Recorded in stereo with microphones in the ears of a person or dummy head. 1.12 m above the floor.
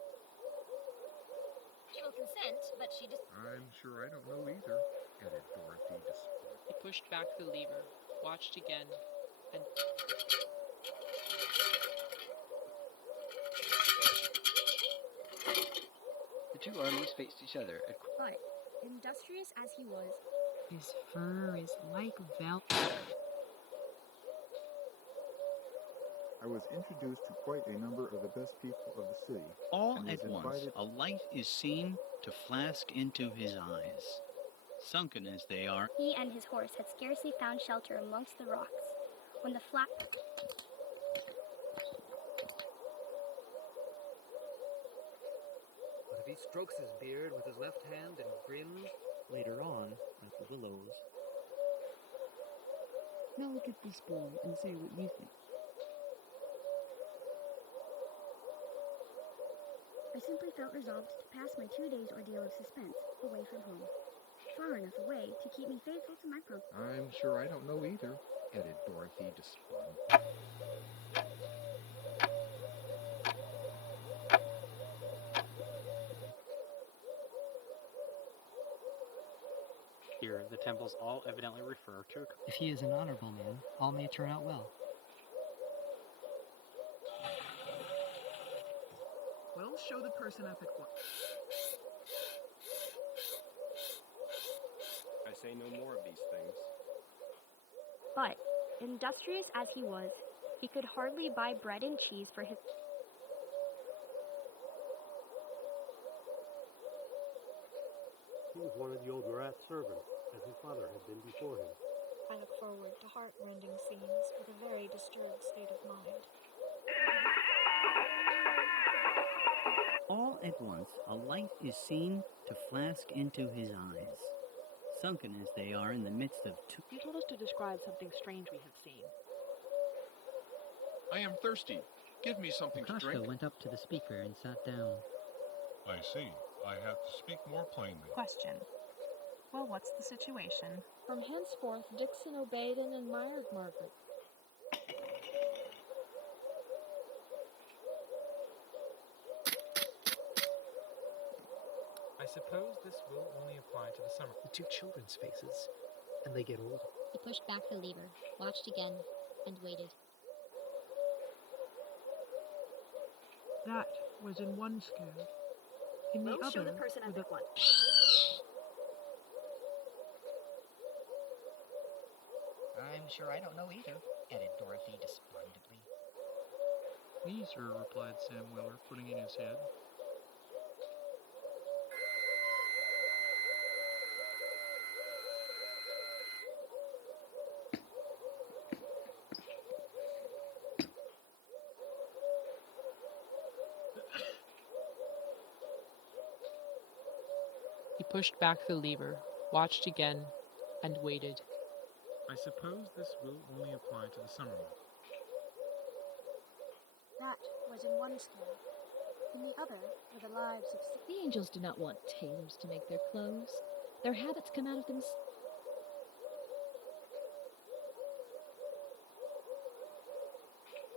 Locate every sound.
1.9 s a woman speaking: 80° left; by 3.2 s 85° left
3.3 s a man speaking: 65° left (ahead or behind)
6.7 s a woman speaking: 65° left (ahead or behind)
9.8 s a rattle: 50° left (ahead or behind)
16.5 s a man speaking: centre (ahead or behind)
18.2 s a woman speaking: 55° right (ahead or behind)
20.7 s a woman speaking: 85° left
22.7 s a gunshot: 10° left (ahead or behind)
26.4 s a man speaking: 20° right (ahead or behind)
29.7 s a man speaking: 65° left (ahead or behind)
36.0 s a woman speaking: 50° left (ahead or behind)
40.0 s a pop: 30° right (ahead or behind)
46.1 s a man speaking: 60° right (ahead or behind)
49.3 s a man speaking: 45° right (ahead or behind)
53.4 s a woman speaking: 40° right (ahead or behind)
60.1 s a woman speaking: 60° left (ahead or behind)
66.7 s a man speaking: 60° left (ahead or behind)
70.1 s ticking: 50° left (ahead or behind)
80.2 s a man speaking: 15° left (ahead or behind)
82.5 s a man speaking: 80° left
87.1 s a toilet flushing: 35° left (ahead or behind)
89.5 s a woman speaking: 60° left (ahead or behind)
91.0 s writing: 80° left
95.2 s a man speaking: 50° left (ahead or behind)
98.2 s a woman speaking: 5° right (ahead or behind)
108.5 s a man speaking: 20° right (ahead or behind)
112.3 s a woman speaking: 40° right (ahead or behind)
116.9 s singing: 30° left (ahead or behind)
120.1 s a man speaking: 45° right (ahead or behind)
126.9 s a woman speaking: 5° left (ahead or behind)
131.1 s a man speaking: 65° left (ahead or behind)
132.7 s a man speaking: 90° left
135.8 s a man speaking: 85° left
138.1 s a woman speaking: 15° right (ahead or behind)
141.1 s a woman speaking: 30° right (ahead or behind)
144.7 s breaking glass: 55° left (ahead or behind)
149.4 s a gunshot: 60° right (ahead or behind)
152.2 s a man speaking: 65° left (ahead or behind)
154.4 s a man speaking: 85° left
157.1 s a woman speaking: 25° right (ahead or behind)
163.7 s a woman speaking: 5° left (ahead or behind)
166.2 s a woman speaking: 75° left (ahead or behind)
167.6 s a bird: 30° left (ahead or behind)
172.7 s a man speaking: 50° left (ahead or behind)
177.2 s a man speaking: centre (ahead or behind)
181.9 s a flute: 65° right (ahead or behind)
187.7 s a squeak: 65° left (ahead or behind)
193.9 s a sneeze: 75° left (ahead or behind)
198.0 s a woman speaking: 20° left (ahead or behind)
202.3 s a man speaking: 80° left
207.2 s a woman speaking: 30° right (ahead or behind)
211.1 s a woman speaking: 45° left (ahead or behind)